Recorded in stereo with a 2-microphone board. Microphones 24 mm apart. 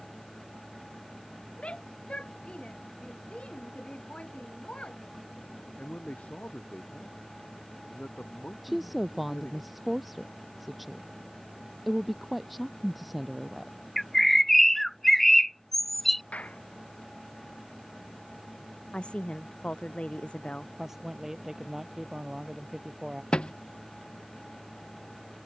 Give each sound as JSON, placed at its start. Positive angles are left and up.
{"t": 1.6, "sound": "a shout", "side_deg": 55}
{"t": 5.8, "sound": "a man speaking", "side_deg": 75}
{"t": 8.6, "sound": "a woman speaking", "side_deg": -5}
{"t": 14.0, "sound": "a bird", "side_deg": 10}
{"t": 16.3, "sound": "a clap", "side_deg": 80}
{"t": 18.9, "sound": "a woman speaking", "side_deg": 55}
{"t": 20.8, "sound": "a man speaking", "side_deg": -15}
{"t": 23.3, "sound": "a thud", "side_deg": 45}